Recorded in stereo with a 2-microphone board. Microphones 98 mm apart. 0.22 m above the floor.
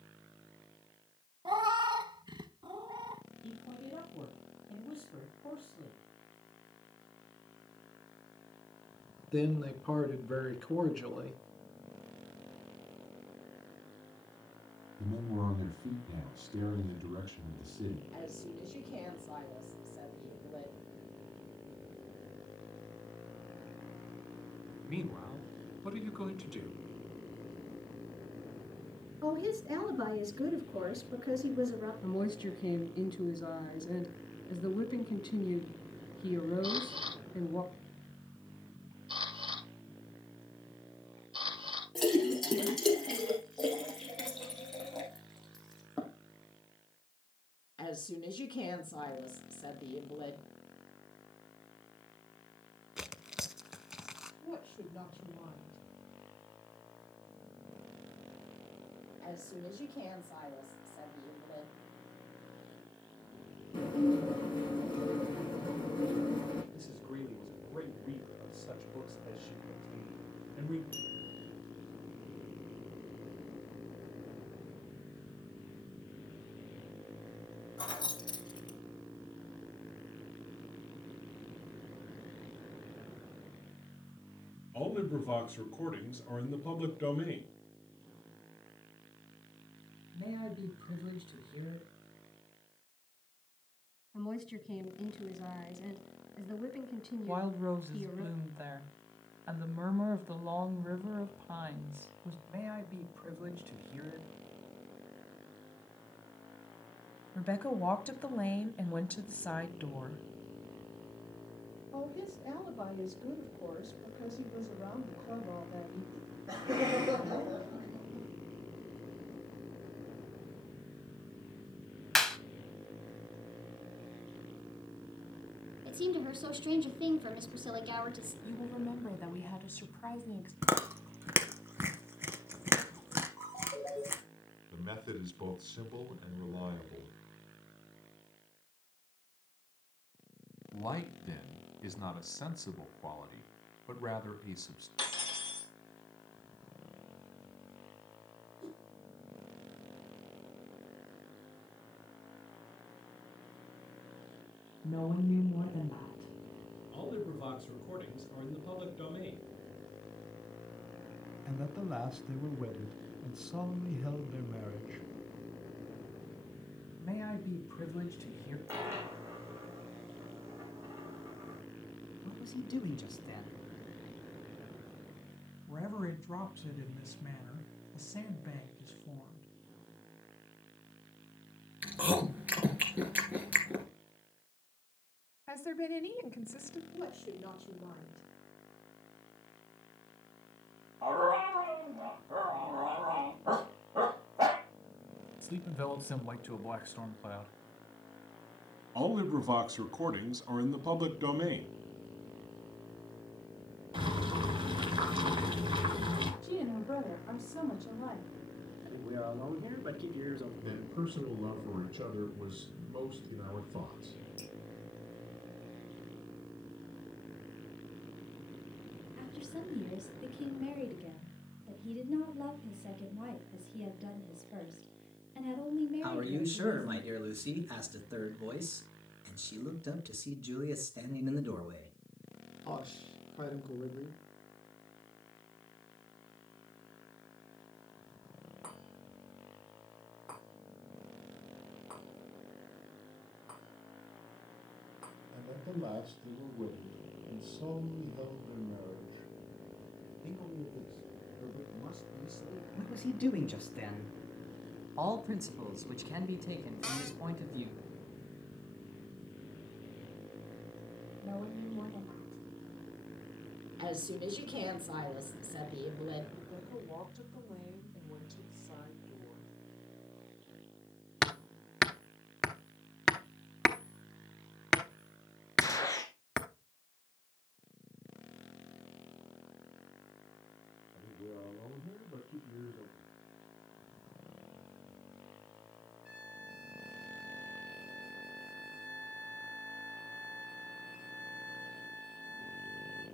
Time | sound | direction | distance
1.4 | a cat meowing | 50° right (ahead or behind) | 0.6 m
3.4 | a man speaking | 55° left (ahead or behind) | 4.5 m
9.3 | a man speaking | 5° left (ahead or behind) | 2.5 m
15.0 | a man speaking | 40° right (ahead or behind) | 5 m
18.1 | a woman speaking | 5° left (ahead or behind) | 8 m
24.9 | a man speaking | centre (ahead or behind) | 2.5 m
29.2 | a woman speaking | 35° right (ahead or behind) | 3 m
32.0 | a woman speaking | 50° left (ahead or behind) | 1.8 m
36.6 | a camera shutter | 60° right (ahead or behind) | 3 m
42.0 | a splash | 5° left (ahead or behind) | 3.5 m
47.8 | a woman speaking | 50° left (ahead or behind) | 3 m
53.0 | tearing paper | 5° right (ahead or behind) | 0.5 m
54.4 | a woman speaking | 15° left (ahead or behind) | 5.5 m
59.2 | a woman speaking | 35° left (ahead or behind) | 8 m
63.7 | dishes clattering | 50° left (ahead or behind) | 7 m
66.7 | a man speaking | 5° left (ahead or behind) | 7.5 m
70.9 | a clink | 20° left (ahead or behind) | 5 m
77.8 | keys jangling | 50° left (ahead or behind) | 1.7 m
84.7 | a man speaking | 20° left (ahead or behind) | 4.5 m
90.1 | a man speaking | 55° right (ahead or behind) | 4.5 m
94.1 | a woman speaking | 5° left (ahead or behind) | 2 m
97.3 | a woman speaking | 25° right (ahead or behind) | 1.1 m
102.5 | a man speaking | 15° right (ahead or behind) | 1.1 m
107.3 | a woman speaking | 15° left (ahead or behind) | 1.0 m
111.9 | a woman speaking | 35° left (ahead or behind) | 6.5 m
116.1 | laughter | 35° right (ahead or behind) | 4 m
122.2 | a clap | 5° left (ahead or behind) | 1.2 m
125.8 | a woman speaking | 55° right (ahead or behind) | 1.9 m
128.4 | a woman speaking | 20° left (ahead or behind) | 1.3 m
130.6 | chewing | 25° right (ahead or behind) | 0.8 m
133.4 | a ringtone | 30° left (ahead or behind) | 5 m
134.7 | a man speaking | 45° right (ahead or behind) | 2.5 m
140.7 | a man speaking | 40° left (ahead or behind) | 1.2 m
145.0 | cutlery clinking | 50° left (ahead or behind) | 3.5 m
148.6 | a whoosh | 60° right (ahead or behind) | 2.5 m
154.8 | a woman speaking | 45° left (ahead or behind) | 2 m
156.9 | a man speaking | 55° left (ahead or behind) | 3 m
161.4 | a man speaking | 5° right (ahead or behind) | 1.4 m
167.0 | a man speaking | 30° left (ahead or behind) | 1.8 m
168.7 | a dropped coin | 25° right (ahead or behind) | 3 m
172.2 | a man speaking | 45° left (ahead or behind) | 1.4 m
175.7 | a man speaking | 30° left (ahead or behind) | 1.6 m
181.8 | chewing | 15° right (ahead or behind) | 2.5 m
185.5 | a woman speaking | 25° left (ahead or behind) | 1.0 m
186.9 | a woman speaking | 35° left (ahead or behind) | 4.5 m
191.0 | a dog barking | 40° right (ahead or behind) | 4.5 m
195.4 | a man speaking | 20° left (ahead or behind) | 1.1 m
198.9 | a man speaking | 40° right (ahead or behind) | 1.2 m
203.9 | boiling | 55° right (ahead or behind) | 3 m
206.4 | a woman speaking | 35° left (ahead or behind) | 7 m
208.8 | a man speaking | 45° right (ahead or behind) | 2.5 m
210.6 | a man speaking | 55° right (ahead or behind) | 2.5 m
214.4 | dripping | 20° left (ahead or behind) | 7.5 m
219.2 | a woman speaking | 5° right (ahead or behind) | 4.5 m
226.0 | a man speaking | 25° right (ahead or behind) | 3 m
232.7 | a man speaking | 55° left (ahead or behind) | 2.5 m
238.6 | a chime | 5° right (ahead or behind) | 7 m
245.3 | a man speaking | 55° right (ahead or behind) | 4 m
250.2 | a man speaking | 10° left (ahead or behind) | 6.5 m
252.7 | a man speaking | 15° left (ahead or behind) | 4 m
255.0 | a man speaking | 30° right (ahead or behind) | 1.1 m
256.8 | a cupboard door | 10° left (ahead or behind) | 0.9 m
261.2 | a woman speaking | 35° left (ahead or behind) | 7.5 m
263.8 | a woman speaking | 55° right (ahead or behind) | 2.5 m
266.4 | a woman speaking | 5° left (ahead or behind) | 6.5 m
271.2 | hammering | 5° left (ahead or behind) | 0.9 m
275.6 | a gunshot | 35° left (ahead or behind) | 1.2 m
280.9 | a man speaking | 50° left (ahead or behind) | 7 m
286.1 | a violin | 10° right (ahead or behind) | 6.5 m